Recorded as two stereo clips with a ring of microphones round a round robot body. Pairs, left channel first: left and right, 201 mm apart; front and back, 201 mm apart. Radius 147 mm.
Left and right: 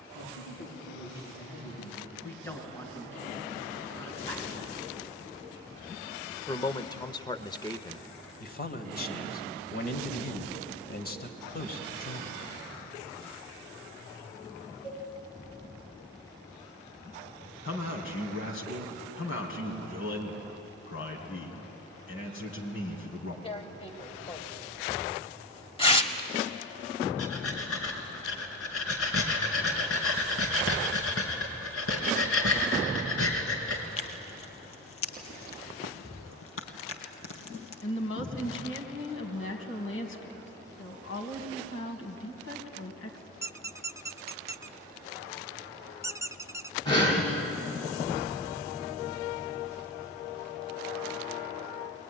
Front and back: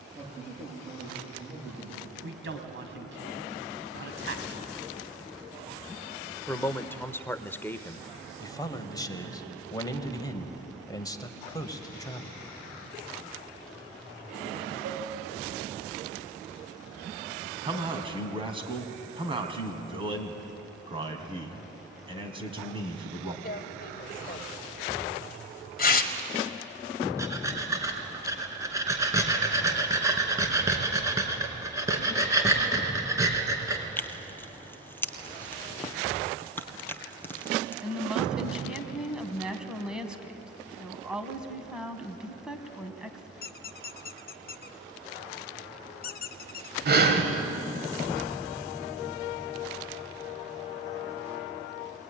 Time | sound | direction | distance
0.1 | a man speaking | 125° left | 9 m
2.2 | a man speaking | 170° left | 3 m
6.5 | a man speaking | 60° left | 0.8 m
8.4 | a man speaking | 70° left | 1.9 m
14.8 | a cowbell | 160° left | 7.5 m
17.6 | a man speaking | 115° left | 3.5 m
23.4 | tearing paper | 30° left | 1.9 m
27.2 | breathing | 105° left | 3.5 m
34.0 | tearing paper | 80° left | 1.9 m
37.8 | a woman speaking | 95° left | 2.5 m
43.4 | a squeak | 15° right | 0.7 m
46.9 | breathing | 160° left | 2.5 m